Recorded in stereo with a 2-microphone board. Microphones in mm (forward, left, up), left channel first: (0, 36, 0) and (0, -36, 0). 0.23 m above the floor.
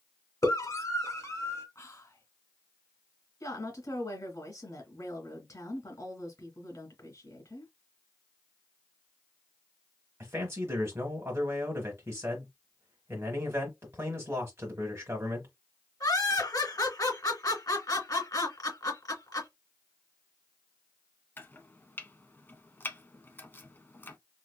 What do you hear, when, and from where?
0.4 s a scream: 55° left (ahead or behind), 2.5 m; by 1.6 s 45° left (ahead or behind), 2.5 m
1.8 s whispering: 45° left (ahead or behind), 2.5 m
3.4 s a woman speaking: 55° left (ahead or behind), 2.0 m
10.2 s a man speaking: 35° right (ahead or behind), 1.1 m
16.0 s laughter: 60° left (ahead or behind), 3 m
21.4 s chopping: 30° left (ahead or behind), 0.6 m